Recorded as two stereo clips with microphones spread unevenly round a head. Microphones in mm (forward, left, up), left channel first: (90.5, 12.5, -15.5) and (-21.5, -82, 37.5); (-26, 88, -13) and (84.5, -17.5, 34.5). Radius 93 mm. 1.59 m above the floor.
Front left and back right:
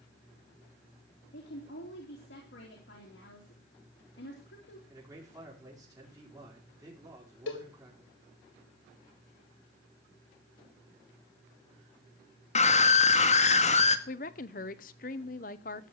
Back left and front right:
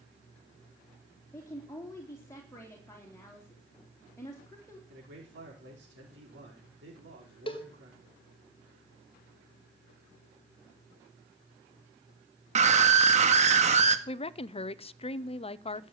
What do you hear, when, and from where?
1.3 s a woman speaking: 60° left, 3 m
4.9 s a man speaking: 75° right, 5 m
7.5 s a cowbell: 75° left, 2 m
12.6 s a scream: 5° right, 2 m
14.1 s a woman speaking: 85° left, 0.8 m